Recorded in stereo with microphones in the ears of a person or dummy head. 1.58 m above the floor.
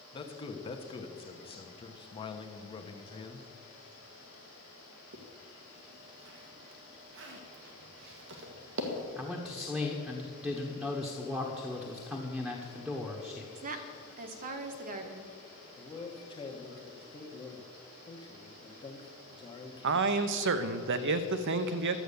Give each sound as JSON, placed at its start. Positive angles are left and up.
{"t": 0.1, "sound": "a man speaking", "side_deg": 25, "distance_m": 1.0}
{"t": 5.1, "sound": "a zipper", "side_deg": -70, "distance_m": 1.7}
{"t": 9.2, "sound": "a man speaking", "side_deg": 0, "distance_m": 1.1}
{"t": 13.6, "sound": "a woman speaking", "side_deg": -45, "distance_m": 1.1}
{"t": 15.8, "sound": "a man speaking", "side_deg": 25, "distance_m": 1.2}
{"t": 19.8, "sound": "a man speaking", "side_deg": -60, "distance_m": 0.7}